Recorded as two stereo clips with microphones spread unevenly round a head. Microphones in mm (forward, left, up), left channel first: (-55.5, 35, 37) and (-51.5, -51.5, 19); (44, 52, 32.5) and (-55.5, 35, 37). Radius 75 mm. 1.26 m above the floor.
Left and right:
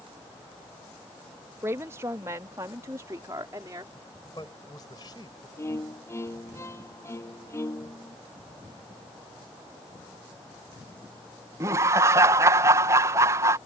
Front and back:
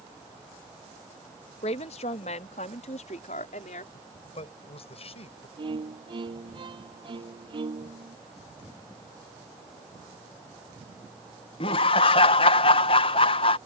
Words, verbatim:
Brave and strong men climb into a streetcar and they're... But it was the sheep.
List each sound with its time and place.
1.6 s a woman speaking: 20° right
3.9 s a man speaking: 30° left
5.6 s a violin: 150° left
11.6 s laughter: 30° right